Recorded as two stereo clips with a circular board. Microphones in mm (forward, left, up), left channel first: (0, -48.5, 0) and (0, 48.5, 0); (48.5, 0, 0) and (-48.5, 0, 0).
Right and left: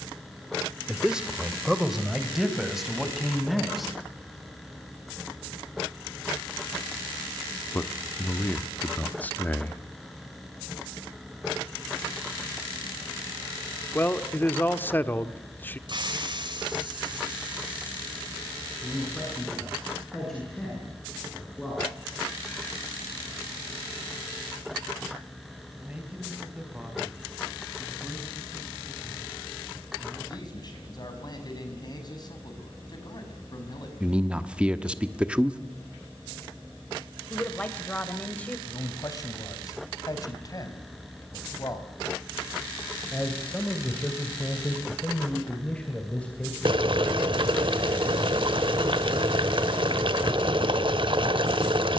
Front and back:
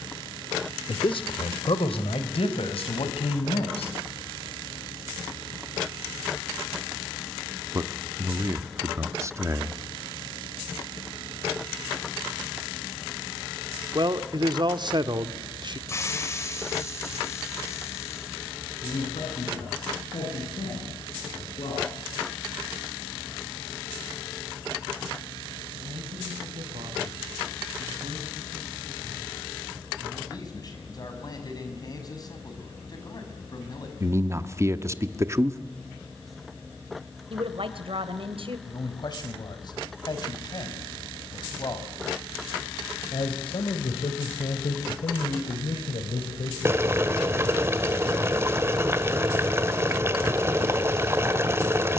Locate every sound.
0.9 s a man speaking: 10° left, 1.4 m; by 3.9 s straight ahead, 4.5 m
7.7 s a man speaking: 150° right, 1.0 m
13.9 s a man speaking: 155° right, 1.1 m
15.9 s a hiss: 60° left, 3 m
18.8 s a man speaking: 5° right, 8.5 m
25.7 s a man speaking: 165° left, 5 m
30.3 s a man speaking: 45° right, 5.5 m
34.0 s a man speaking: 160° left, 1.2 m
37.3 s a woman speaking: 165° right, 2.5 m
38.7 s a man speaking: 40° right, 3.5 m
43.1 s a man speaking: 15° right, 2.5 m
46.6 s boiling: 115° left, 1.5 m